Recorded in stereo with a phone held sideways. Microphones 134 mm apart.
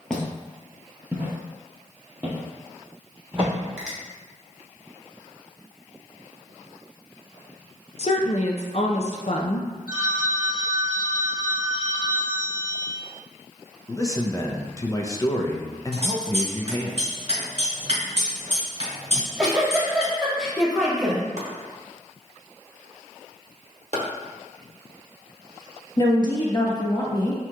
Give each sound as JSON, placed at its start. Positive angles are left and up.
{"t": 0.1, "sound": "footsteps", "side_deg": 5, "distance_m": 1.1}
{"t": 3.8, "sound": "a finger snap", "side_deg": -10, "distance_m": 1.3}
{"t": 8.0, "sound": "a woman speaking", "side_deg": 50, "distance_m": 0.6}
{"t": 9.9, "sound": "a phone ringing", "side_deg": -5, "distance_m": 1.9}
{"t": 13.9, "sound": "a man speaking", "side_deg": 25, "distance_m": 0.5}
{"t": 15.9, "sound": "scissors", "side_deg": -40, "distance_m": 1.7}
{"t": 19.1, "sound": "a giggle", "side_deg": -5, "distance_m": 1.3}
{"t": 21.4, "sound": "chopping", "side_deg": -60, "distance_m": 1.0}
{"t": 26.0, "sound": "a woman speaking", "side_deg": 30, "distance_m": 1.1}